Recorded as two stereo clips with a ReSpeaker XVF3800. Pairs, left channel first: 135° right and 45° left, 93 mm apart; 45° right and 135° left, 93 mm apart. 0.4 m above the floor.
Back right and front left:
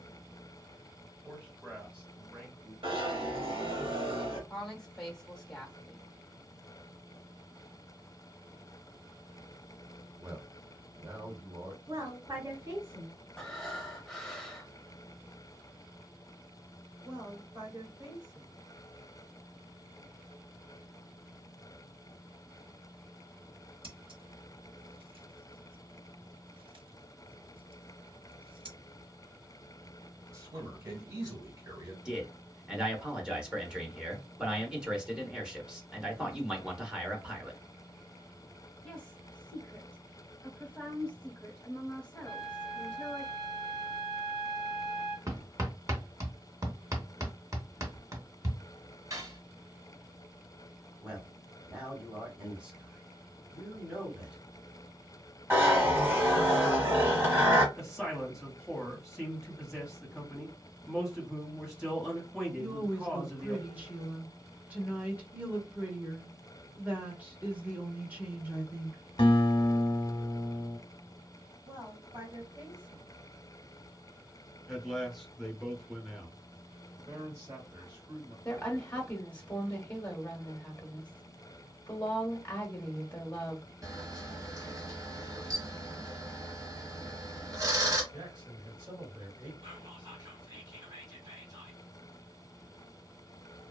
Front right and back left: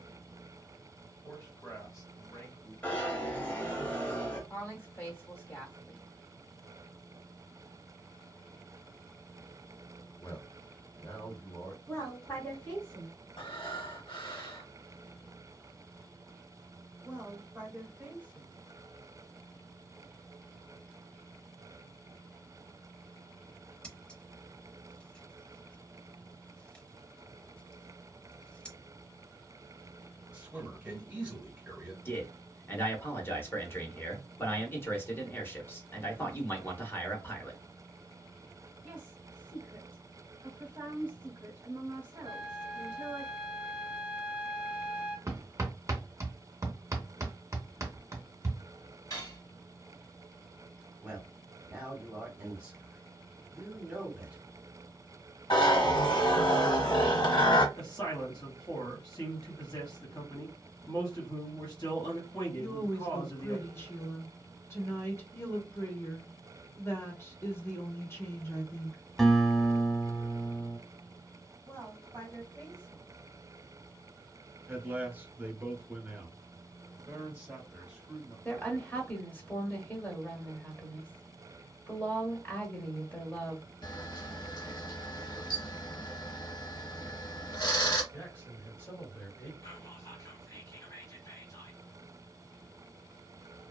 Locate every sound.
1.2 s a man speaking: 30° right, 1.9 m
2.8 s a zipper: 25° left, 1.4 m
4.5 s a woman speaking: 55° right, 0.8 m
10.2 s a man speaking: 5° left, 1.0 m
11.9 s a woman speaking: 15° left, 1.9 m
13.4 s breathing: 50° right, 0.8 m
17.0 s a woman speaking: 65° left, 1.4 m
23.8 s scissors: 30° left, 0.7 m
30.3 s a man speaking: 70° left, 1.6 m
32.0 s a man speaking: 25° right, 0.9 m
38.8 s a woman speaking: 160° left, 1.1 m
42.2 s a flute: 45° right, 1.5 m
45.3 s hammering: 90° left, 0.7 m
49.1 s cutlery clinking: 5° right, 1.5 m
51.0 s a man speaking: 100° left, 1.4 m
55.5 s a zipper: 25° right, 1.4 m
57.8 s a man speaking: 35° right, 1.8 m
62.6 s a woman speaking: 10° right, 1.0 m
69.2 s a guitar: 135° right, 0.6 m
71.7 s a woman speaking: 15° left, 1.9 m
74.7 s a man speaking: 130° left, 0.7 m
77.0 s a man speaking: 75° left, 1.2 m
78.5 s a woman speaking: 85° right, 0.9 m
83.8 s a camera shutter: 5° right, 0.9 m
88.1 s a man speaking: 5° right, 1.7 m
89.6 s whispering: 5° left, 2.0 m